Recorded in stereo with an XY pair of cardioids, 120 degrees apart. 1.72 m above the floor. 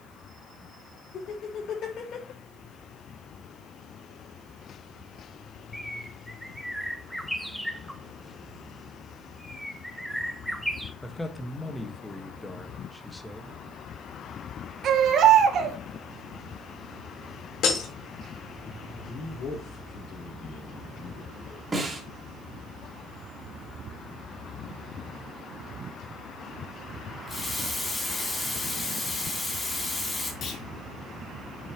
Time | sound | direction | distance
1.1 | laughter | 50° left | 5.5 m
5.7 | a bird | straight ahead | 1.2 m
11.0 | a man speaking | 10° left | 1.6 m
14.8 | a baby crying | 60° right | 1.7 m
17.6 | breaking glass | 60° left | 3.5 m
19.1 | a man speaking | 50° left | 4 m
21.7 | a snare drum | 25° right | 3.5 m
27.3 | a running tap | 20° left | 3 m
30.4 | a clunk | 50° left | 3.5 m